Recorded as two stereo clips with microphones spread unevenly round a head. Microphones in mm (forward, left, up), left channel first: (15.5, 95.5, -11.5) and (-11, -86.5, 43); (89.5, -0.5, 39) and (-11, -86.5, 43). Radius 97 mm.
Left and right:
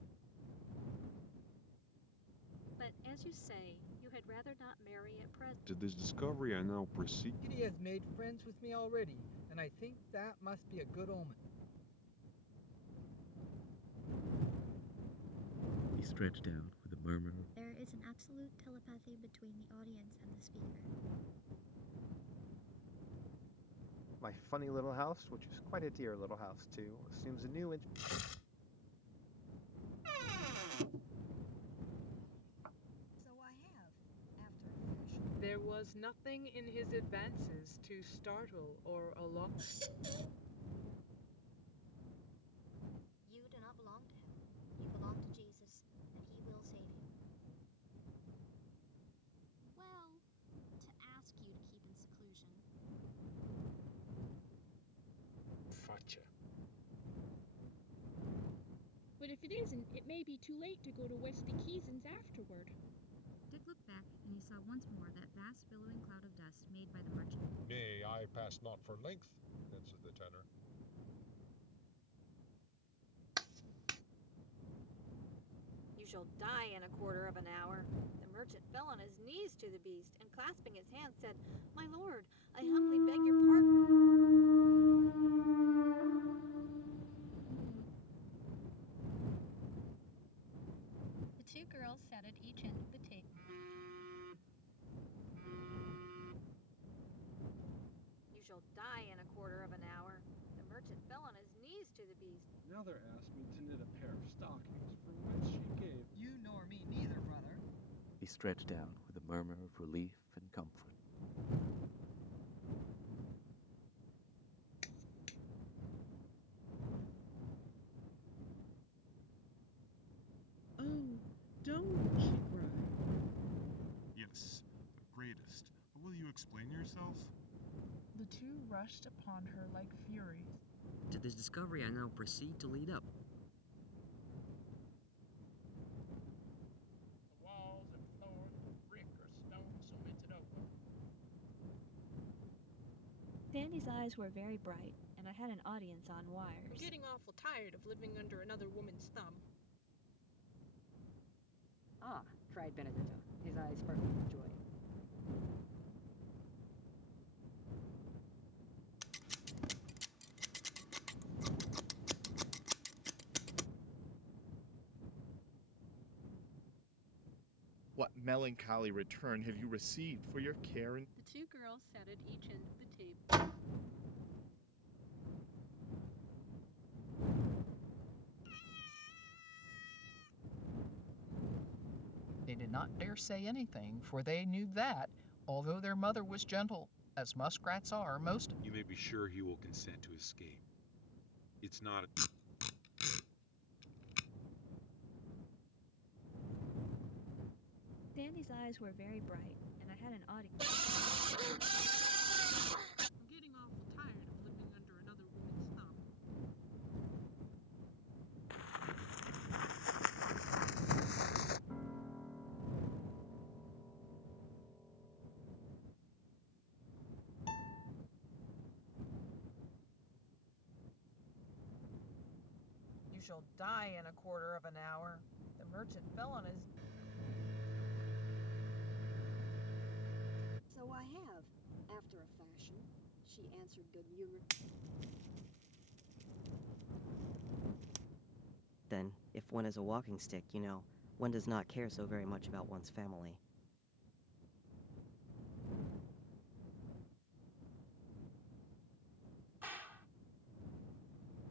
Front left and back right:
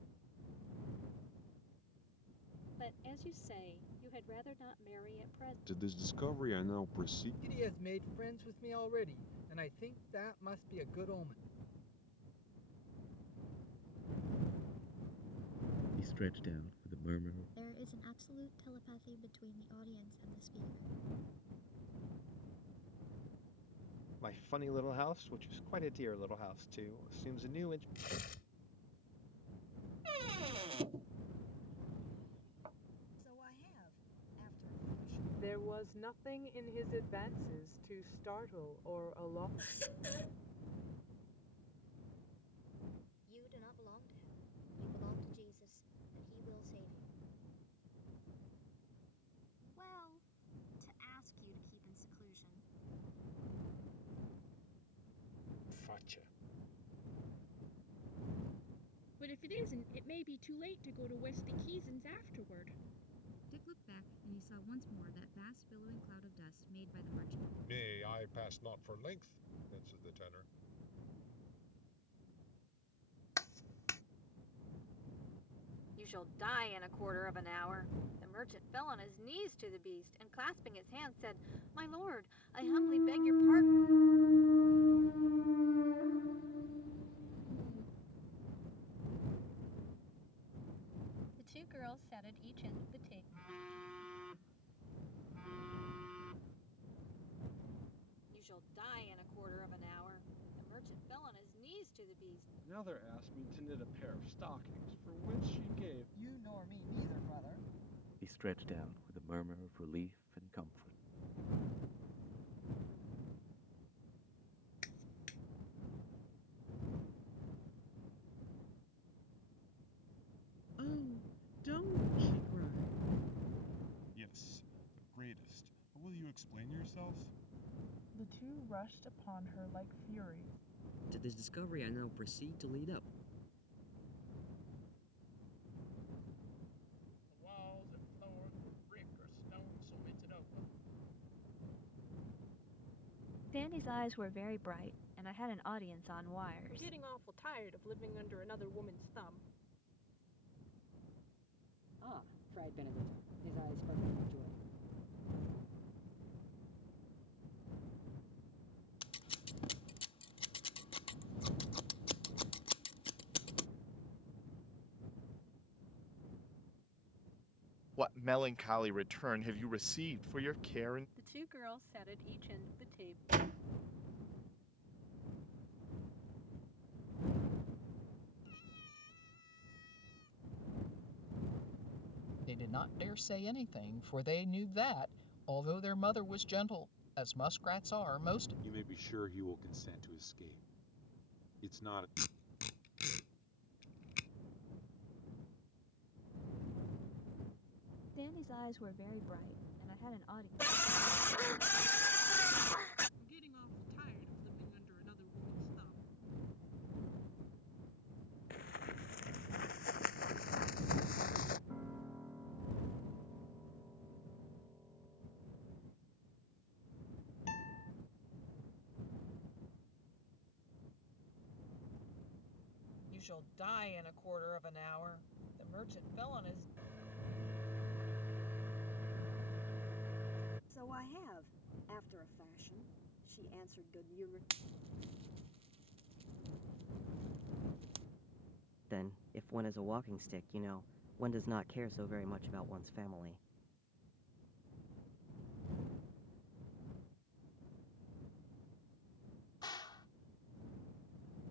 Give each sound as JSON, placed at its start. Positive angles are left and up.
{"t": 2.8, "sound": "a woman speaking", "azimuth_deg": 90}
{"t": 5.7, "sound": "a man speaking", "azimuth_deg": 25}
{"t": 7.4, "sound": "a man speaking", "azimuth_deg": 35}
{"t": 16.0, "sound": "a man speaking", "azimuth_deg": 75}
{"t": 17.6, "sound": "a woman speaking", "azimuth_deg": -15}
{"t": 24.2, "sound": "a man speaking", "azimuth_deg": 10}
{"t": 27.9, "sound": "tearing paper", "azimuth_deg": 65}
{"t": 30.1, "sound": "a squeak", "azimuth_deg": -95}
{"t": 33.2, "sound": "a woman speaking", "azimuth_deg": 40}
{"t": 35.4, "sound": "a woman speaking", "azimuth_deg": 115}
{"t": 39.6, "sound": "a baby crying", "azimuth_deg": -35}
{"t": 43.3, "sound": "a woman speaking", "azimuth_deg": 75}
{"t": 49.6, "sound": "a woman speaking", "azimuth_deg": -30}
{"t": 55.7, "sound": "a man speaking", "azimuth_deg": 55}
{"t": 59.2, "sound": "a woman speaking", "azimuth_deg": 25}
{"t": 63.5, "sound": "a woman speaking", "azimuth_deg": 65}
{"t": 67.5, "sound": "a man speaking", "azimuth_deg": 25}
{"t": 73.4, "sound": "a clap", "azimuth_deg": -25}
{"t": 76.0, "sound": "a woman speaking", "azimuth_deg": -40}
{"t": 82.6, "sound": "a clunk", "azimuth_deg": 60}
{"t": 91.4, "sound": "a woman speaking", "azimuth_deg": 130}
{"t": 93.3, "sound": "a phone buzzing", "azimuth_deg": -55}
{"t": 98.3, "sound": "a woman speaking", "azimuth_deg": 0}
{"t": 102.6, "sound": "a man speaking", "azimuth_deg": -55}
{"t": 106.2, "sound": "a woman speaking", "azimuth_deg": 110}
{"t": 108.2, "sound": "a man speaking", "azimuth_deg": 145}
{"t": 114.8, "sound": "a clap", "azimuth_deg": 25}
{"t": 120.8, "sound": "a woman speaking", "azimuth_deg": 35}
{"t": 124.2, "sound": "a man speaking", "azimuth_deg": 95}
{"t": 128.1, "sound": "a woman speaking", "azimuth_deg": 120}
{"t": 131.1, "sound": "a man speaking", "azimuth_deg": 85}
{"t": 137.3, "sound": "a woman speaking", "azimuth_deg": 35}
{"t": 143.5, "sound": "a woman speaking", "azimuth_deg": -35}
{"t": 146.7, "sound": "a woman speaking", "azimuth_deg": 120}
{"t": 152.0, "sound": "a man speaking", "azimuth_deg": 165}
{"t": 159.0, "sound": "scissors", "azimuth_deg": -5}
{"t": 168.0, "sound": "a man speaking", "azimuth_deg": -55}
{"t": 171.2, "sound": "a woman speaking", "azimuth_deg": -65}
{"t": 173.3, "sound": "a door slam", "azimuth_deg": -170}
{"t": 178.4, "sound": "a cat meowing", "azimuth_deg": 110}
{"t": 182.5, "sound": "a woman speaking", "azimuth_deg": -5}
{"t": 188.6, "sound": "a man speaking", "azimuth_deg": 105}
{"t": 192.2, "sound": "tape being pulled", "azimuth_deg": 55}
{"t": 198.2, "sound": "a woman speaking", "azimuth_deg": 100}
{"t": 200.6, "sound": "a scream", "azimuth_deg": -30}
{"t": 203.2, "sound": "a woman speaking", "azimuth_deg": 60}
{"t": 208.5, "sound": "running footsteps", "azimuth_deg": 65}
{"t": 211.7, "sound": "a piano", "azimuth_deg": 150}
{"t": 217.5, "sound": "a guitar", "azimuth_deg": 20}
{"t": 223.1, "sound": "a woman speaking", "azimuth_deg": 5}
{"t": 226.8, "sound": "a microwave", "azimuth_deg": -65}
{"t": 230.7, "sound": "a woman speaking", "azimuth_deg": -30}
{"t": 234.5, "sound": "a pop", "azimuth_deg": -155}
{"t": 238.9, "sound": "a man speaking", "azimuth_deg": 150}
{"t": 249.6, "sound": "a gunshot", "azimuth_deg": -15}